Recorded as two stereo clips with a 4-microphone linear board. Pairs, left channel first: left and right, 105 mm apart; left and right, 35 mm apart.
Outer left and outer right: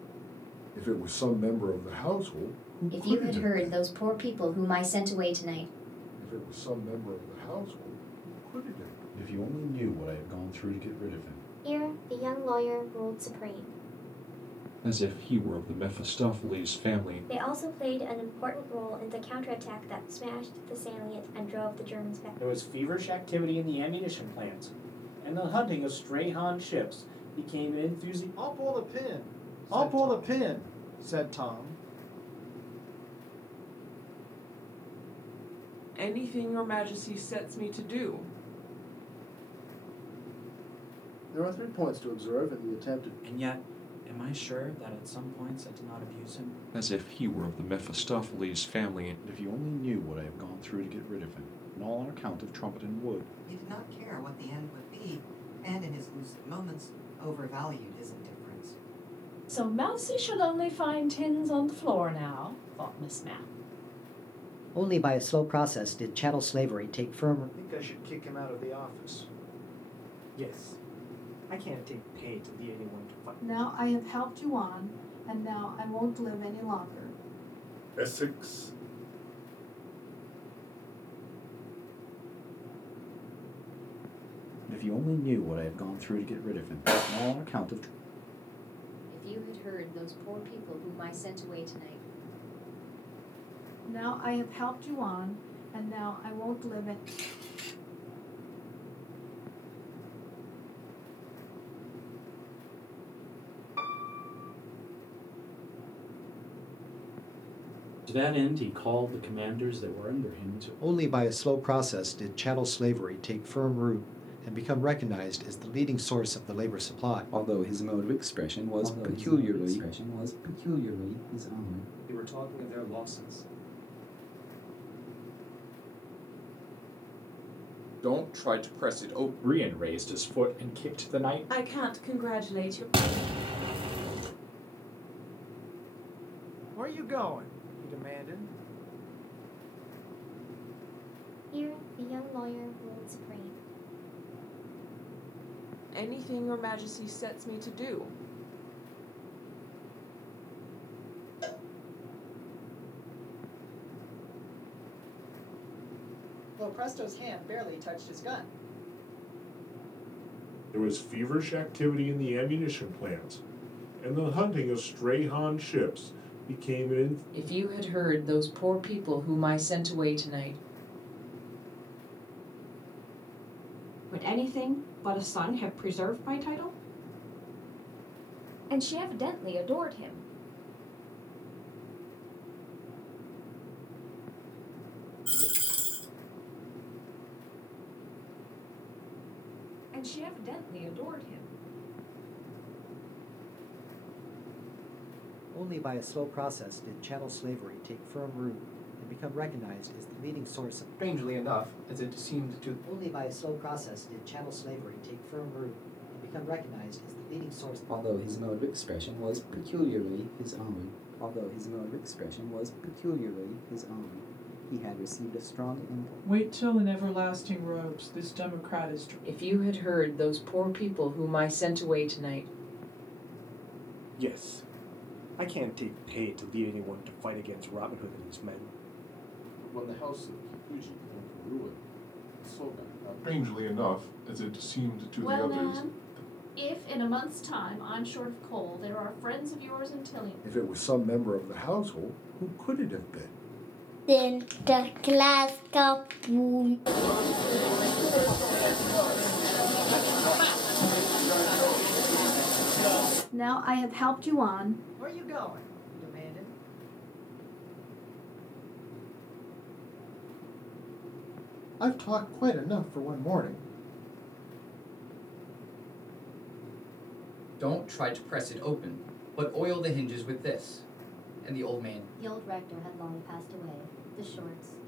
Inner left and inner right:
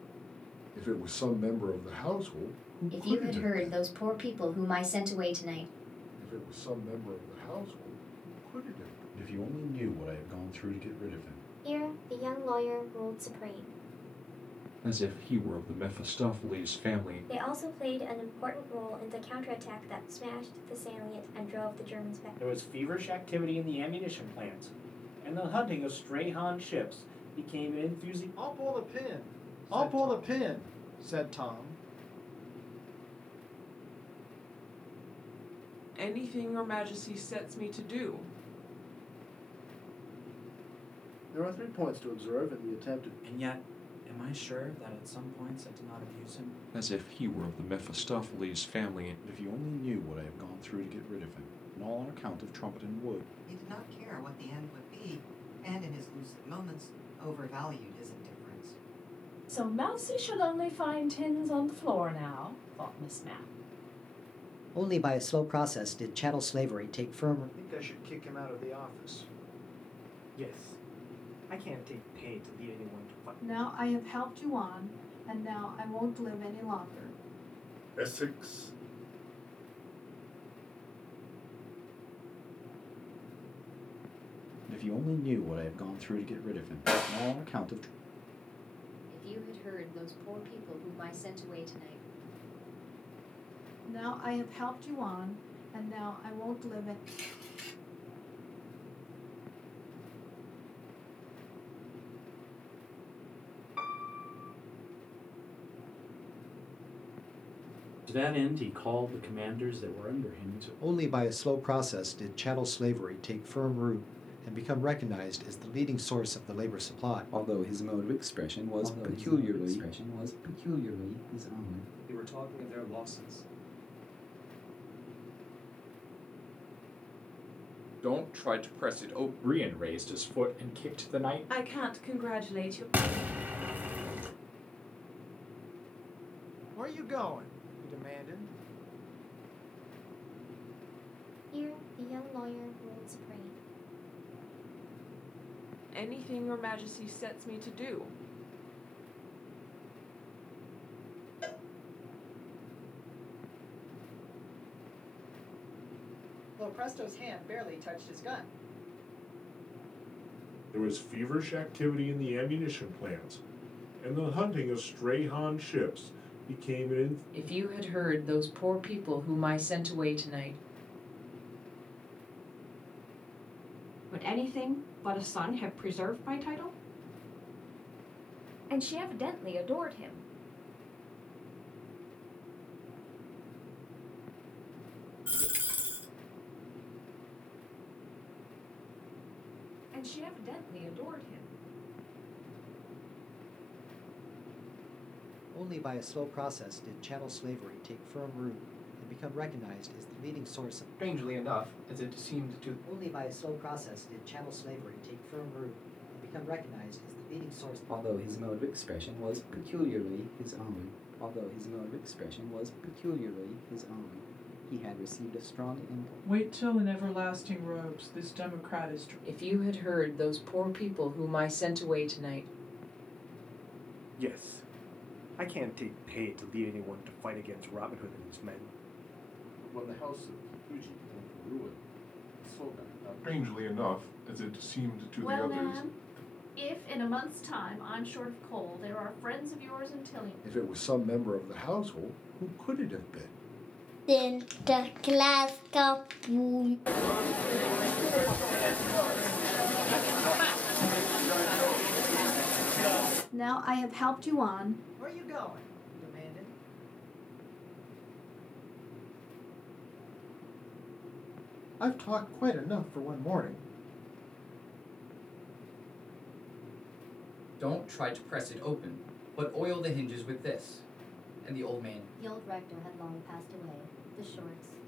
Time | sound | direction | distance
0.8 | a man speaking | 20° left (ahead or behind) | 1.0 m
2.9 | a woman speaking | 20° right (ahead or behind) | 2 m
6.2 | a man speaking | 25° right (ahead or behind) | 1.7 m
9.1 | a man speaking | 20° left (ahead or behind) | 2.5 m
11.6 | a woman speaking | 5° right (ahead or behind) | 2 m
14.8 | a man speaking | 55° right (ahead or behind) | 0.9 m
17.3 | a woman speaking | 10° left (ahead or behind) | 1.6 m
22.4 | a man speaking | 40° left (ahead or behind) | 1.7 m
28.4 | a man speaking | 30° right (ahead or behind) | 1.8 m
29.7 | a man speaking | 25° right (ahead or behind) | 0.9 m
36.0 | a woman speaking | 20° left (ahead or behind) | 1.2 m
41.3 | a man speaking | 40° left (ahead or behind) | 1.2 m
43.2 | a man speaking | 5° right (ahead or behind) | 1.3 m
46.7 | a man speaking | 5° left (ahead or behind) | 0.7 m
49.2 | a man speaking | 10° right (ahead or behind) | 0.6 m
53.5 | a man speaking | 25° left (ahead or behind) | 2.5 m
59.5 | a woman speaking | 5° left (ahead or behind) | 2 m
64.8 | a man speaking | 15° left (ahead or behind) | 0.5 m
67.6 | a man speaking | 25° left (ahead or behind) | 1.8 m
70.3 | a man speaking | 30° right (ahead or behind) | 2 m
73.4 | a woman speaking | 30° left (ahead or behind) | 2 m
78.0 | a man speaking | 20° right (ahead or behind) | 1.6 m
84.7 | a man speaking | 25° left (ahead or behind) | 0.6 m
86.9 | a gunshot | 15° left (ahead or behind) | 1.3 m
89.1 | a woman speaking | 25° left (ahead or behind) | 1.7 m
93.9 | a woman speaking | 15° left (ahead or behind) | 1.2 m
97.1 | a camera shutter | centre (ahead or behind) | 1.9 m
103.8 | a piano | 30° right (ahead or behind) | 1.1 m
108.1 | a man speaking | 50° right (ahead or behind) | 0.9 m
110.8 | a man speaking | centre (ahead or behind) | 0.5 m
117.3 | a man speaking | 5° right (ahead or behind) | 0.6 m
118.8 | a man speaking | 20° right (ahead or behind) | 2.5 m
122.1 | a man speaking | 20° left (ahead or behind) | 2 m
128.0 | a man speaking | 35° right (ahead or behind) | 0.7 m
129.4 | a man speaking | 30° right (ahead or behind) | 0.8 m
131.5 | a woman speaking | 35° left (ahead or behind) | 1.2 m
132.9 | an explosion | 55° right (ahead or behind) | 0.9 m
136.8 | a man speaking | 15° right (ahead or behind) | 0.5 m
141.5 | a woman speaking | 15° right (ahead or behind) | 1.2 m
145.9 | a woman speaking | 35° left (ahead or behind) | 0.6 m
151.4 | a cowbell | 45° left (ahead or behind) | 1.7 m
156.6 | a woman speaking | 35° right (ahead or behind) | 1.4 m
160.7 | a man speaking | centre (ahead or behind) | 2 m
167.3 | a woman speaking | 40° right (ahead or behind) | 1.3 m
174.1 | a woman speaking | 30° left (ahead or behind) | 2.5 m
178.7 | a woman speaking | 40° right (ahead or behind) | 0.8 m
185.3 | a dropped coin | 55° right (ahead or behind) | 0.9 m
189.9 | a woman speaking | centre (ahead or behind) | 2.5 m
195.5 | a man speaking | 20° right (ahead or behind) | 0.5 m
201.0 | a man speaking | 25° left (ahead or behind) | 2.5 m
202.8 | a man speaking | 40° left (ahead or behind) | 1.5 m
207.9 | a man speaking | 45° right (ahead or behind) | 1.0 m
211.2 | a man speaking | 30° left (ahead or behind) | 0.6 m
216.2 | a woman speaking | 35° right (ahead or behind) | 1.5 m
219.2 | a woman speaking | 15° left (ahead or behind) | 2 m
224.2 | a man speaking | 55° right (ahead or behind) | 0.7 m
229.6 | a man speaking | 55° left (ahead or behind) | 1.1 m
233.2 | a man speaking | 45° left (ahead or behind) | 1.7 m
235.2 | a woman speaking | 50° left (ahead or behind) | 1.6 m
240.4 | a man speaking | 25° left (ahead or behind) | 0.7 m
244.1 | singing | 15° right (ahead or behind) | 0.6 m
246.9 | frying | 45° left (ahead or behind) | 0.6 m
253.3 | a woman speaking | 15° right (ahead or behind) | 0.7 m
255.0 | a man speaking | 10° right (ahead or behind) | 1.4 m
261.8 | a man speaking | 45° left (ahead or behind) | 0.8 m
267.6 | a man speaking | 5° right (ahead or behind) | 2 m
272.2 | a woman speaking | 5° left (ahead or behind) | 2 m